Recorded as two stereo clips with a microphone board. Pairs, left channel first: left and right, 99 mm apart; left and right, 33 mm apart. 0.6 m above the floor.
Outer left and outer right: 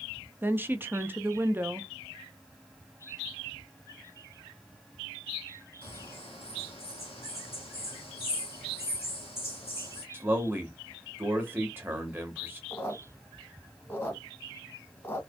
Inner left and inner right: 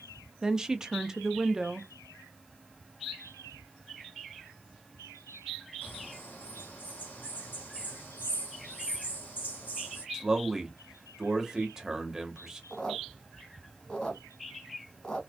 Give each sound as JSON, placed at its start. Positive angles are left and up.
{"t": 0.4, "sound": "a woman speaking", "side_deg": -20, "distance_m": 0.5}
{"t": 5.8, "sound": "a bird", "side_deg": 65, "distance_m": 2.5}
{"t": 10.1, "sound": "a man speaking", "side_deg": -20, "distance_m": 1.3}
{"t": 12.7, "sound": "a squeak", "side_deg": 25, "distance_m": 1.9}